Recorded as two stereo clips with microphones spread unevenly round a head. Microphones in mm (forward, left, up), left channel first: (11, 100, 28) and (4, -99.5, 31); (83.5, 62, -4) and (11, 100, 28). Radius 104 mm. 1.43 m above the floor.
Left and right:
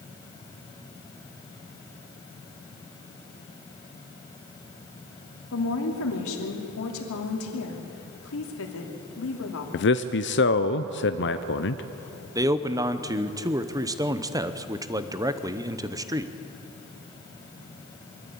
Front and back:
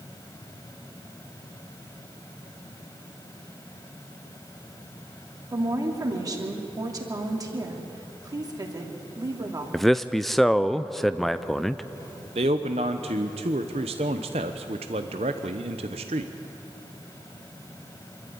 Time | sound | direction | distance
5.5 | a woman speaking | 110° left | 3 m
9.7 | a man speaking | 55° left | 0.5 m
12.3 | a man speaking | 165° right | 0.7 m